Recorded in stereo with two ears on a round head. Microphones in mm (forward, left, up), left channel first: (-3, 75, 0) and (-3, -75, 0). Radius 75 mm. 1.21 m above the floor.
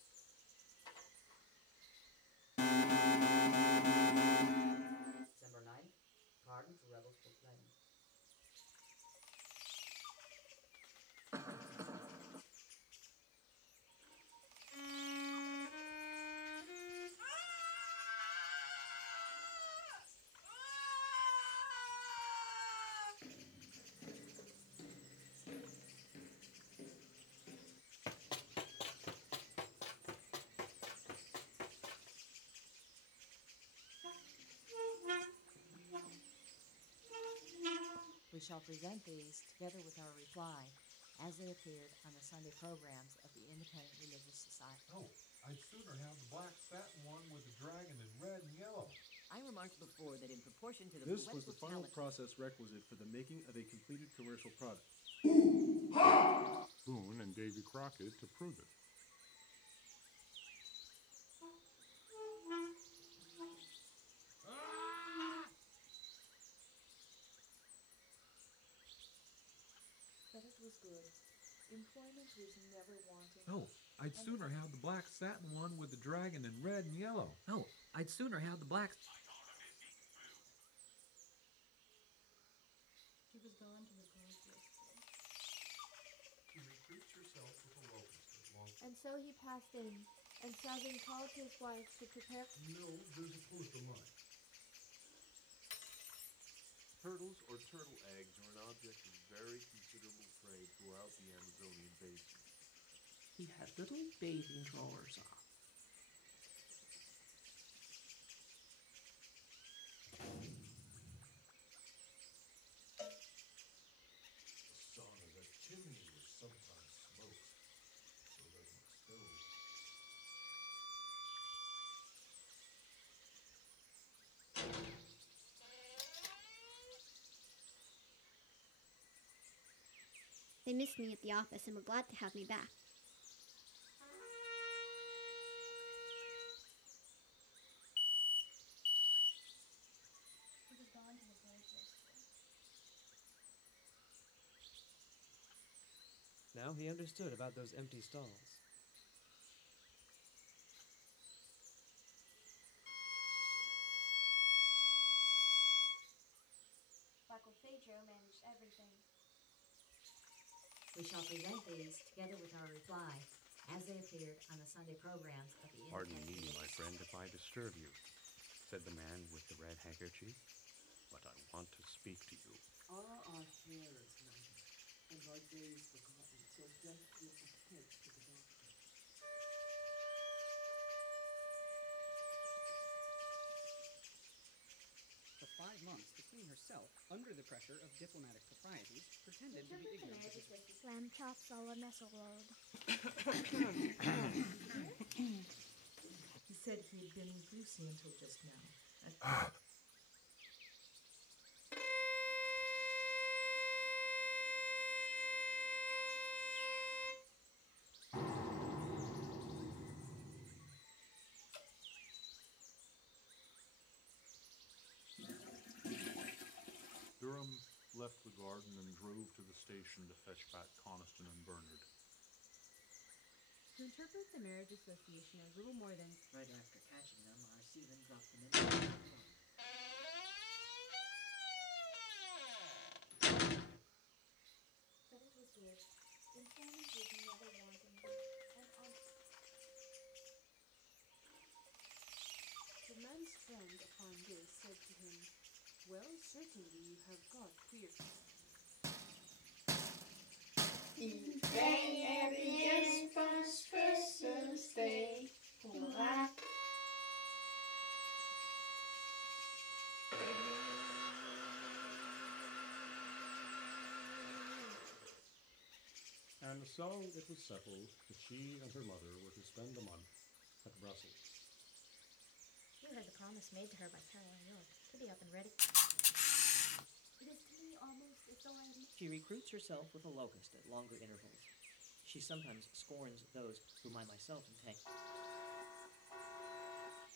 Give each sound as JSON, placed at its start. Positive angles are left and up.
{"t": 0.8, "sound": "dishes clattering", "side_deg": 25, "distance_m": 4.5}
{"t": 2.6, "sound": "an alarm", "side_deg": 45, "distance_m": 3.5}
{"t": 5.3, "sound": "a man speaking", "side_deg": 20, "distance_m": 5.5}
{"t": 11.3, "sound": "a cough", "side_deg": -15, "distance_m": 0.5}
{"t": 14.7, "sound": "a violin", "side_deg": 70, "distance_m": 1.8}
{"t": 17.2, "sound": "a scream", "side_deg": 50, "distance_m": 4.5}
{"t": 23.2, "sound": "footsteps", "side_deg": 10, "distance_m": 1.6}
{"t": 28.1, "sound": "running footsteps", "side_deg": 20, "distance_m": 1.2}
{"t": 34.0, "sound": "a squeak", "side_deg": -50, "distance_m": 0.8}
{"t": 38.3, "sound": "a woman speaking", "side_deg": 20, "distance_m": 0.9}
{"t": 44.9, "sound": "a man speaking", "side_deg": 15, "distance_m": 5.5}
{"t": 49.3, "sound": "a man speaking", "side_deg": 15, "distance_m": 1.0}
{"t": 51.0, "sound": "a man speaking", "side_deg": 10, "distance_m": 1.0}
{"t": 55.2, "sound": "a shout", "side_deg": 30, "distance_m": 0.6}
{"t": 56.9, "sound": "a man speaking", "side_deg": 5, "distance_m": 0.5}
{"t": 61.4, "sound": "a squeak", "side_deg": 15, "distance_m": 2.5}
{"t": 64.4, "sound": "a scream", "side_deg": 10, "distance_m": 6.0}
{"t": 70.3, "sound": "a woman speaking", "side_deg": 25, "distance_m": 3.5}
{"t": 73.5, "sound": "a man speaking", "side_deg": 70, "distance_m": 0.9}
{"t": 77.5, "sound": "a man speaking", "side_deg": -80, "distance_m": 0.8}
{"t": 79.1, "sound": "whispering", "side_deg": 40, "distance_m": 8.5}
{"t": 83.3, "sound": "a woman speaking", "side_deg": 35, "distance_m": 4.5}
{"t": 86.5, "sound": "a man speaking", "side_deg": 60, "distance_m": 3.5}
{"t": 88.8, "sound": "a woman speaking", "side_deg": 25, "distance_m": 2.0}
{"t": 92.5, "sound": "a man speaking", "side_deg": 60, "distance_m": 4.0}
{"t": 95.7, "sound": "cutlery clinking", "side_deg": 45, "distance_m": 1.5}
{"t": 97.0, "sound": "a man speaking", "side_deg": -5, "distance_m": 1.5}
{"t": 103.4, "sound": "a woman speaking", "side_deg": 60, "distance_m": 1.7}
{"t": 110.1, "sound": "a gunshot", "side_deg": 40, "distance_m": 2.0}
{"t": 113.0, "sound": "a cowbell", "side_deg": 20, "distance_m": 7.0}
{"t": 114.7, "sound": "a man speaking", "side_deg": 35, "distance_m": 5.5}
{"t": 119.1, "sound": "a violin", "side_deg": 20, "distance_m": 4.0}
{"t": 124.5, "sound": "a door slam", "side_deg": 40, "distance_m": 4.5}
{"t": 126.0, "sound": "tape being pulled", "side_deg": 50, "distance_m": 2.5}
{"t": 130.7, "sound": "a woman speaking", "side_deg": -45, "distance_m": 0.7}
{"t": 134.0, "sound": "a trumpet", "side_deg": 35, "distance_m": 4.0}
{"t": 138.0, "sound": "an alarm", "side_deg": 50, "distance_m": 1.3}
{"t": 140.7, "sound": "a woman speaking", "side_deg": 40, "distance_m": 7.5}
{"t": 146.5, "sound": "a man speaking", "side_deg": 35, "distance_m": 0.6}
{"t": 152.9, "sound": "a violin", "side_deg": 70, "distance_m": 2.0}
{"t": 157.3, "sound": "a woman speaking", "side_deg": 35, "distance_m": 6.5}
{"t": 160.9, "sound": "a woman speaking", "side_deg": 10, "distance_m": 5.0}
{"t": 165.9, "sound": "a man speaking", "side_deg": -5, "distance_m": 0.7}
{"t": 172.9, "sound": "a woman speaking", "side_deg": 0, "distance_m": 3.0}
{"t": 179.2, "sound": "a flute", "side_deg": -35, "distance_m": 1.9}
{"t": 185.4, "sound": "a man speaking", "side_deg": -55, "distance_m": 0.9}
{"t": 189.5, "sound": "a woman speaking", "side_deg": 35, "distance_m": 4.0}
{"t": 190.8, "sound": "a woman speaking", "side_deg": -20, "distance_m": 0.6}
{"t": 192.7, "sound": "throat clearing", "side_deg": 45, "distance_m": 0.5}
{"t": 196.5, "sound": "a woman speaking", "side_deg": -80, "distance_m": 1.8}
{"t": 199.2, "sound": "a gasp", "side_deg": 20, "distance_m": 0.6}
{"t": 201.7, "sound": "a violin", "side_deg": 10, "distance_m": 1.1}
{"t": 208.1, "sound": "an explosion", "side_deg": 20, "distance_m": 8.0}
{"t": 211.5, "sound": "dripping", "side_deg": 50, "distance_m": 4.0}
{"t": 215.2, "sound": "a toilet flushing", "side_deg": 55, "distance_m": 2.0}
{"t": 217.2, "sound": "a man speaking", "side_deg": 10, "distance_m": 1.2}
{"t": 223.8, "sound": "a woman speaking", "side_deg": 75, "distance_m": 1.0}
{"t": 226.3, "sound": "a man speaking", "side_deg": 80, "distance_m": 1.9}
{"t": 228.5, "sound": "a door slam", "side_deg": 70, "distance_m": 1.6}
{"t": 235.1, "sound": "a woman speaking", "side_deg": 25, "distance_m": 4.5}
{"t": 238.0, "sound": "a piano", "side_deg": 20, "distance_m": 4.5}
{"t": 242.9, "sound": "a woman speaking", "side_deg": 15, "distance_m": 2.5}
{"t": 248.0, "sound": "a rattle", "side_deg": -15, "distance_m": 0.7}
{"t": 251.0, "sound": "singing", "side_deg": 40, "distance_m": 4.0}
{"t": 256.4, "sound": "a violin", "side_deg": 5, "distance_m": 3.0}
{"t": 260.1, "sound": "a blender", "side_deg": 5, "distance_m": 2.5}
{"t": 266.4, "sound": "a man speaking", "side_deg": 25, "distance_m": 0.9}
{"t": 272.8, "sound": "a woman speaking", "side_deg": 65, "distance_m": 1.9}
{"t": 275.6, "sound": "a camera shutter", "side_deg": 45, "distance_m": 0.5}
{"t": 277.2, "sound": "a woman speaking", "side_deg": 85, "distance_m": 2.0}
{"t": 279.0, "sound": "a man speaking", "side_deg": -40, "distance_m": 1.0}
{"t": 284.9, "sound": "a buzzer", "side_deg": 20, "distance_m": 3.0}